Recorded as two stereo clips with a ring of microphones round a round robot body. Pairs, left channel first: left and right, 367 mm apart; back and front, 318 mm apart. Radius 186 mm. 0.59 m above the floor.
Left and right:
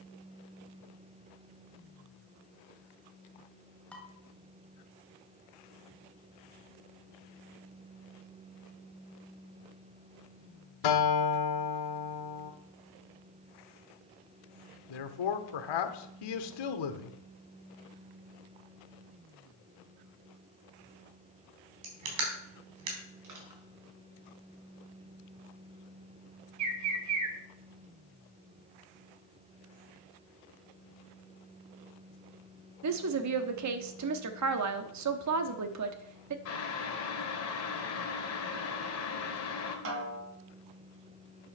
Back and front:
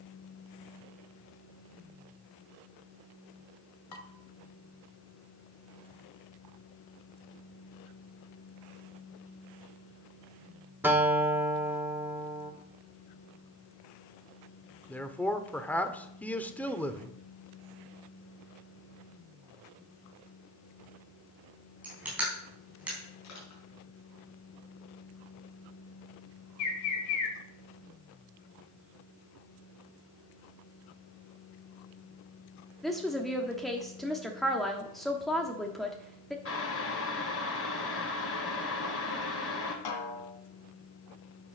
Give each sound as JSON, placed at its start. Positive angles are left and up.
{"t": 3.9, "sound": "dishes clattering", "azimuth_deg": 175, "distance_m": 2.5}
{"t": 10.8, "sound": "a guitar", "azimuth_deg": 85, "distance_m": 1.8}
{"t": 14.9, "sound": "a man speaking", "azimuth_deg": 95, "distance_m": 1.5}
{"t": 21.8, "sound": "crushing", "azimuth_deg": -85, "distance_m": 3.5}
{"t": 23.2, "sound": "crushing", "azimuth_deg": -130, "distance_m": 5.5}
{"t": 26.6, "sound": "a bird", "azimuth_deg": -135, "distance_m": 1.9}
{"t": 32.8, "sound": "a woman speaking", "azimuth_deg": -90, "distance_m": 1.1}
{"t": 36.5, "sound": "boiling", "azimuth_deg": 135, "distance_m": 3.0}
{"t": 39.9, "sound": "a snare drum", "azimuth_deg": -145, "distance_m": 1.9}